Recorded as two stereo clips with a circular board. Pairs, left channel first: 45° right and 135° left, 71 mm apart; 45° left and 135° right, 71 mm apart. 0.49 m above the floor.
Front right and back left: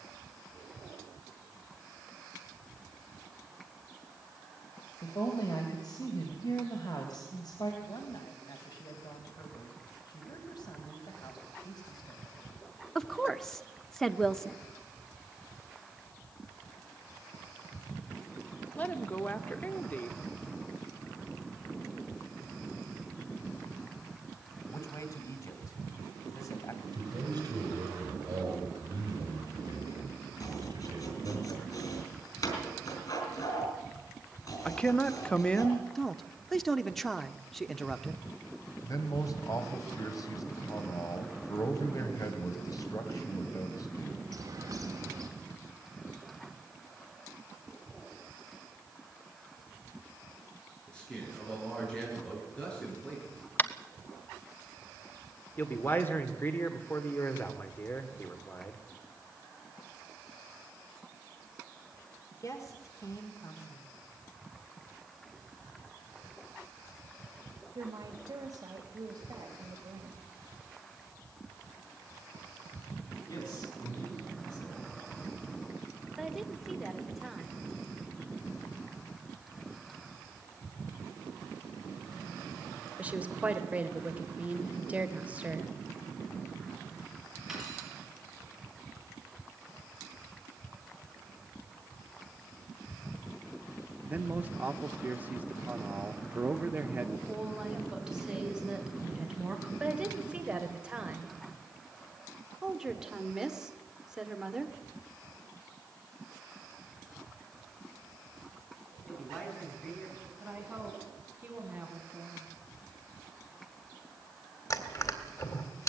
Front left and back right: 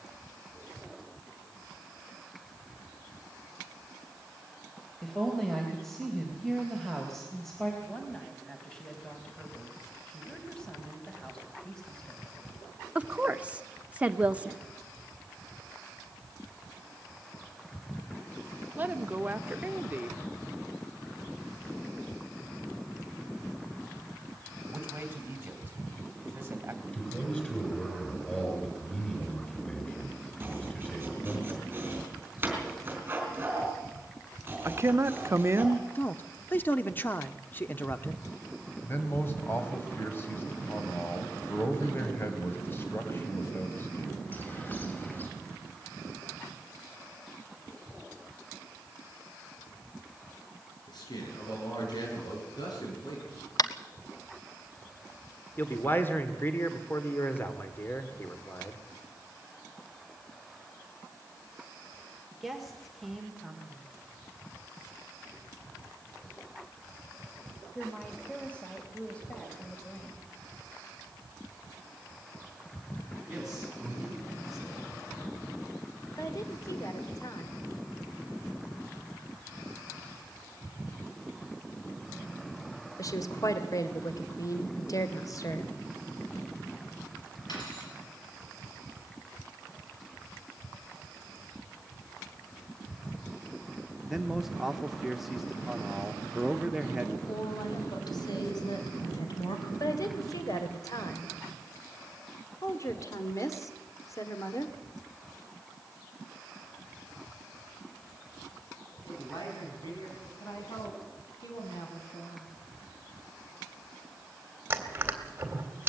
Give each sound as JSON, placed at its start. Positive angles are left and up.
{"t": 5.0, "sound": "a woman speaking", "azimuth_deg": -40, "distance_m": 3.0}
{"t": 7.8, "sound": "a woman speaking", "azimuth_deg": -35, "distance_m": 3.5}
{"t": 12.9, "sound": "a woman speaking", "azimuth_deg": -115, "distance_m": 0.7}
{"t": 18.8, "sound": "a woman speaking", "azimuth_deg": -90, "distance_m": 0.9}
{"t": 24.7, "sound": "a man speaking", "azimuth_deg": -80, "distance_m": 3.0}
{"t": 26.9, "sound": "a man speaking", "azimuth_deg": 115, "distance_m": 7.0}
{"t": 30.4, "sound": "chopping", "azimuth_deg": -70, "distance_m": 4.5}
{"t": 34.6, "sound": "a man speaking", "azimuth_deg": -115, "distance_m": 0.9}
{"t": 36.0, "sound": "a man speaking", "azimuth_deg": 40, "distance_m": 0.8}
{"t": 38.8, "sound": "a man speaking", "azimuth_deg": -15, "distance_m": 2.0}
{"t": 44.3, "sound": "a bird", "azimuth_deg": 105, "distance_m": 2.5}
{"t": 50.9, "sound": "a man speaking", "azimuth_deg": 35, "distance_m": 9.0}
{"t": 53.6, "sound": "tapping", "azimuth_deg": 20, "distance_m": 0.8}
{"t": 55.6, "sound": "a man speaking", "azimuth_deg": 0, "distance_m": 1.8}
{"t": 62.3, "sound": "a woman speaking", "azimuth_deg": -45, "distance_m": 1.8}
{"t": 67.8, "sound": "a woman speaking", "azimuth_deg": 115, "distance_m": 2.0}
{"t": 73.3, "sound": "a man speaking", "azimuth_deg": -55, "distance_m": 5.0}
{"t": 76.2, "sound": "a woman speaking", "azimuth_deg": 50, "distance_m": 2.0}
{"t": 83.0, "sound": "a woman speaking", "azimuth_deg": 70, "distance_m": 1.6}
{"t": 87.5, "sound": "cutlery clinking", "azimuth_deg": 50, "distance_m": 5.5}
{"t": 94.0, "sound": "a man speaking", "azimuth_deg": 145, "distance_m": 0.7}
{"t": 97.3, "sound": "a woman speaking", "azimuth_deg": 55, "distance_m": 3.5}
{"t": 99.8, "sound": "a woman speaking", "azimuth_deg": 65, "distance_m": 2.5}
{"t": 102.6, "sound": "a woman speaking", "azimuth_deg": 55, "distance_m": 1.4}
{"t": 109.1, "sound": "a man speaking", "azimuth_deg": 30, "distance_m": 6.0}
{"t": 110.4, "sound": "a woman speaking", "azimuth_deg": 70, "distance_m": 4.0}
{"t": 114.7, "sound": "crushing", "azimuth_deg": -80, "distance_m": 2.0}